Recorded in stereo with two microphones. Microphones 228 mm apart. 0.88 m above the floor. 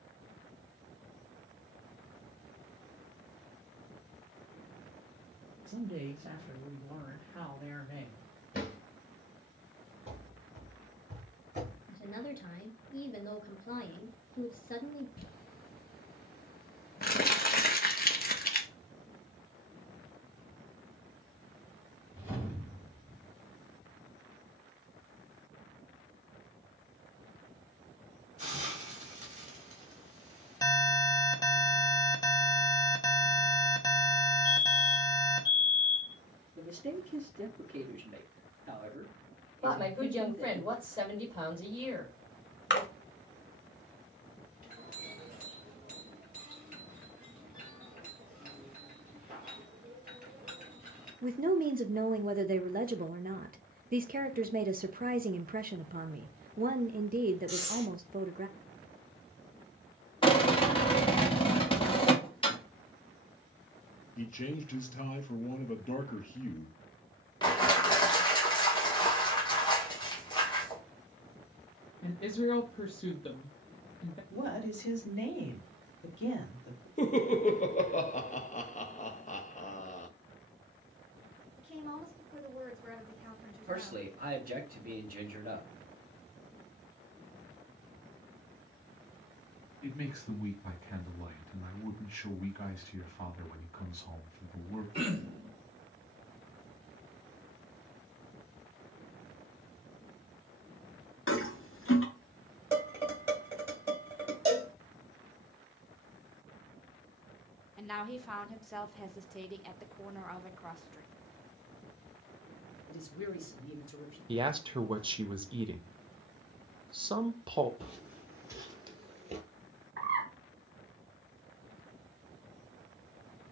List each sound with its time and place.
5.7 s a man speaking: 55° right (ahead or behind), 0.7 m; by 8.3 s 20° left (ahead or behind), 1.5 m
8.5 s a drawer: 35° left (ahead or behind), 1.9 m
10.1 s running footsteps: 30° right (ahead or behind), 1.3 m
11.9 s a woman speaking: 35° left (ahead or behind), 0.9 m
15.2 s crumpling: 40° left (ahead or behind), 0.6 m
22.1 s a whoosh: 10° right (ahead or behind), 2.5 m
28.4 s a hiss: 35° right (ahead or behind), 1.7 m
30.6 s an alarm: 15° left (ahead or behind), 0.8 m
34.5 s a fire alarm: 10° right (ahead or behind), 2.5 m
36.5 s a man speaking: 35° right (ahead or behind), 2.5 m
39.6 s a woman speaking: 20° right (ahead or behind), 3 m
42.7 s a splash: 55° left (ahead or behind), 0.8 m
44.6 s a clink: 40° right (ahead or behind), 3 m
51.2 s a woman speaking: 40° right (ahead or behind), 0.6 m
57.5 s breathing: 30° right (ahead or behind), 2.5 m
60.2 s a rattle: 25° left (ahead or behind), 0.8 m
64.2 s a man speaking: 35° left (ahead or behind), 0.7 m
67.4 s crushing: 20° left (ahead or behind), 1.0 m
72.0 s a woman speaking: 25° left (ahead or behind), 0.8 m
74.3 s a woman speaking: 50° left (ahead or behind), 1.6 m
77.0 s laughter: 35° left (ahead or behind), 0.7 m
81.6 s a woman speaking: 5° right (ahead or behind), 3 m
83.7 s a man speaking: 40° right (ahead or behind), 1.5 m
89.8 s a man speaking: 30° left (ahead or behind), 2.0 m
94.9 s throat clearing: 25° right (ahead or behind), 2 m
101.3 s a toilet flushing: 70° left (ahead or behind), 0.7 m
102.7 s dishes clattering: 10° right (ahead or behind), 2.5 m
104.5 s a cowbell: 25° right (ahead or behind), 2 m
107.8 s a woman speaking: centre (ahead or behind), 0.6 m
112.9 s a man speaking: 70° left (ahead or behind), 1.0 m
114.3 s a man speaking: 20° right (ahead or behind), 0.6 m
117.8 s footsteps: 5° right (ahead or behind), 1.7 m; by 119.4 s 30° right (ahead or behind), 0.9 m
120.0 s a bird: 55° right (ahead or behind), 1.0 m